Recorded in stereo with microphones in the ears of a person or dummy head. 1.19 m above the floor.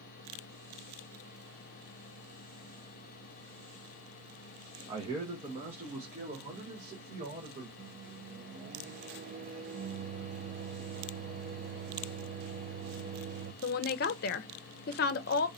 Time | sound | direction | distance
4.9 | a man speaking | 25° right (ahead or behind) | 0.8 m
7.8 | a microwave | 45° right (ahead or behind) | 0.6 m
13.6 | a woman speaking | 60° left (ahead or behind) | 0.5 m